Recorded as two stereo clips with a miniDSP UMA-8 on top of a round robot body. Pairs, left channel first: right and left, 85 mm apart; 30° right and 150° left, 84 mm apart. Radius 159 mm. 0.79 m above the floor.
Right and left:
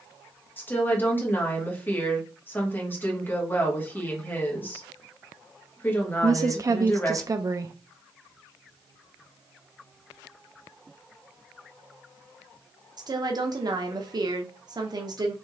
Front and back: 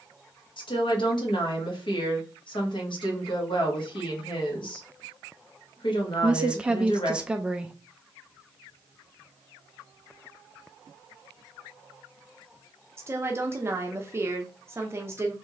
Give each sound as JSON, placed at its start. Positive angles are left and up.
{"t": 0.6, "sound": "a woman speaking", "azimuth_deg": -25, "distance_m": 1.9}
{"t": 6.2, "sound": "a woman speaking", "azimuth_deg": 75, "distance_m": 0.6}
{"t": 13.0, "sound": "a woman speaking", "azimuth_deg": 100, "distance_m": 1.0}